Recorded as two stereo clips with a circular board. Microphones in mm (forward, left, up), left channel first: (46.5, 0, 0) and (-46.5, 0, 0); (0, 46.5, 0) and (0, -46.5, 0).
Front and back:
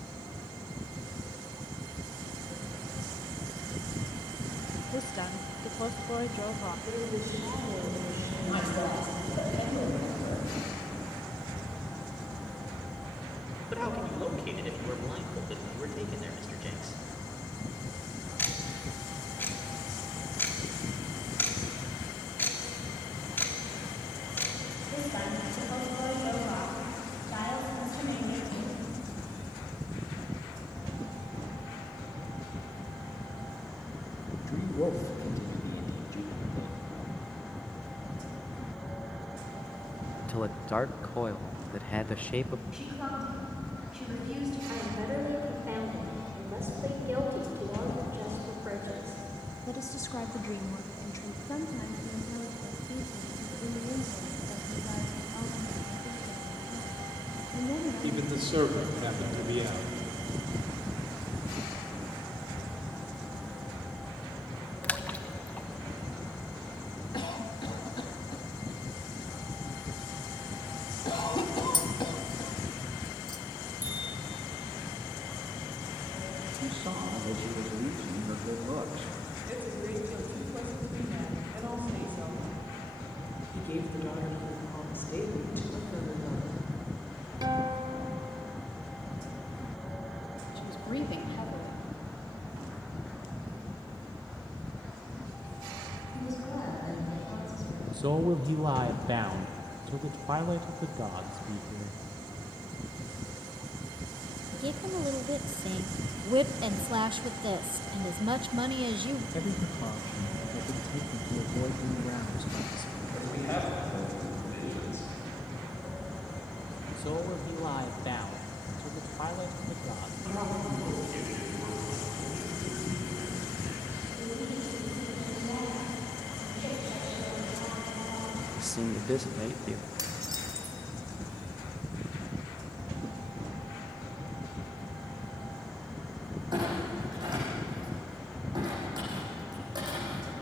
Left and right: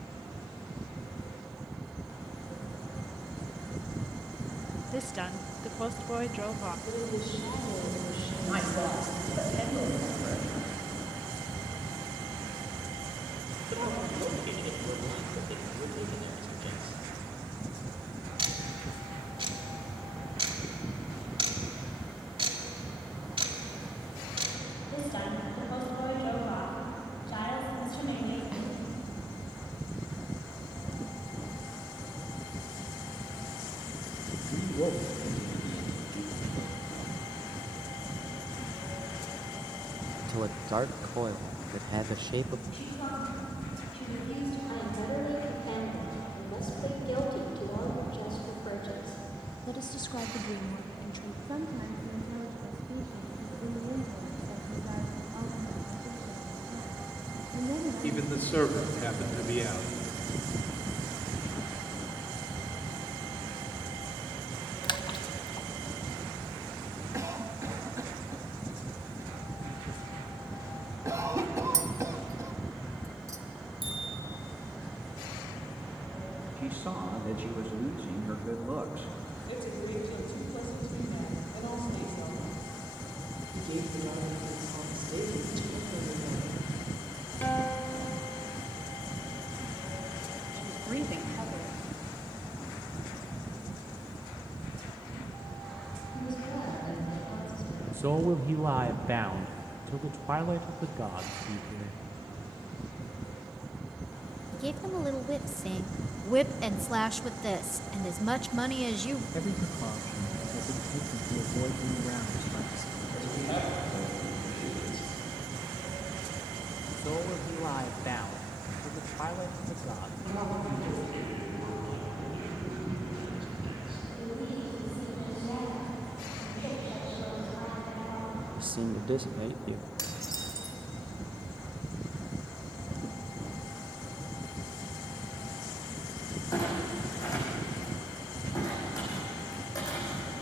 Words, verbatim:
This done, the postboy drove off. Nice boss. But how complicated would life have been with the extra guest? This done, the postboy drove off. Giles and Mister McGee. Green Wolf continued the Indian until its dark coil that had the shape of she refused to find better than the family and must plead guilty to all just for purchase. Let us describe the dream work and treat sometimes the intelligible species in the insect that resides in ultimate fiction. And then even the servant happened to be out. Saw that she was losing her good looks. It was really so two places to be met, and also be gone. He gave the daughter of his home savings to her further daughter. She was breathing heavily. He was glad that the husband. So will he lie bound till the twilight of the gods be here. Give him a little bit, Sing. Whip and slash with this, and as much money as you... Every precaution had been taken to avoid being around his friends. So will he lie bound until the twilight of the gods. Sing this right here.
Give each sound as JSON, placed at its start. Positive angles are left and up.
{"t": 4.9, "sound": "a woman speaking", "azimuth_deg": 0, "distance_m": 0.7}
{"t": 6.9, "sound": "a woman speaking", "azimuth_deg": 125, "distance_m": 4.5}
{"t": 8.4, "sound": "a woman speaking", "azimuth_deg": -5, "distance_m": 6.0}
{"t": 13.7, "sound": "a man speaking", "azimuth_deg": -90, "distance_m": 3.5}
{"t": 18.4, "sound": "ticking", "azimuth_deg": -65, "distance_m": 2.5}
{"t": 24.9, "sound": "a woman speaking", "azimuth_deg": 50, "distance_m": 8.0}
{"t": 28.5, "sound": "a snare drum", "azimuth_deg": -10, "distance_m": 6.0}
{"t": 34.5, "sound": "a man speaking", "azimuth_deg": 50, "distance_m": 2.0}
{"t": 40.2, "sound": "a man speaking", "azimuth_deg": -70, "distance_m": 0.6}
{"t": 42.7, "sound": "a woman speaking", "azimuth_deg": 95, "distance_m": 9.0}
{"t": 44.7, "sound": "a woman speaking", "azimuth_deg": 120, "distance_m": 3.5}
{"t": 49.7, "sound": "a woman speaking", "azimuth_deg": 55, "distance_m": 1.8}
{"t": 51.5, "sound": "a woman speaking", "azimuth_deg": -50, "distance_m": 1.9}
{"t": 58.0, "sound": "a man speaking", "azimuth_deg": 160, "distance_m": 2.5}
{"t": 64.8, "sound": "a splash", "azimuth_deg": 70, "distance_m": 1.1}
{"t": 67.1, "sound": "a cough", "azimuth_deg": -30, "distance_m": 1.2}
{"t": 71.7, "sound": "tapping", "azimuth_deg": -35, "distance_m": 1.5}
{"t": 73.8, "sound": "a bell", "azimuth_deg": 110, "distance_m": 7.5}
{"t": 76.6, "sound": "a man speaking", "azimuth_deg": -160, "distance_m": 1.4}
{"t": 79.5, "sound": "a woman speaking", "azimuth_deg": 110, "distance_m": 5.5}
{"t": 83.5, "sound": "a woman speaking", "azimuth_deg": -65, "distance_m": 5.0}
{"t": 87.4, "sound": "a guitar", "azimuth_deg": 155, "distance_m": 1.0}
{"t": 90.5, "sound": "a woman speaking", "azimuth_deg": -25, "distance_m": 2.5}
{"t": 96.1, "sound": "a woman speaking", "azimuth_deg": 55, "distance_m": 8.5}
{"t": 97.9, "sound": "a man speaking", "azimuth_deg": -150, "distance_m": 0.8}
{"t": 104.5, "sound": "a woman speaking", "azimuth_deg": 175, "distance_m": 0.7}
{"t": 109.3, "sound": "a man speaking", "azimuth_deg": 35, "distance_m": 1.3}
{"t": 113.0, "sound": "a man speaking", "azimuth_deg": 65, "distance_m": 7.0}
{"t": 117.0, "sound": "a man speaking", "azimuth_deg": 30, "distance_m": 1.7}
{"t": 120.2, "sound": "a man speaking", "azimuth_deg": -115, "distance_m": 9.5}
{"t": 124.1, "sound": "a woman speaking", "azimuth_deg": 30, "distance_m": 7.0}
{"t": 128.6, "sound": "a man speaking", "azimuth_deg": -95, "distance_m": 1.0}
{"t": 130.0, "sound": "dishes clattering", "azimuth_deg": 135, "distance_m": 3.0}
{"t": 136.5, "sound": "a clunk", "azimuth_deg": 145, "distance_m": 10.0}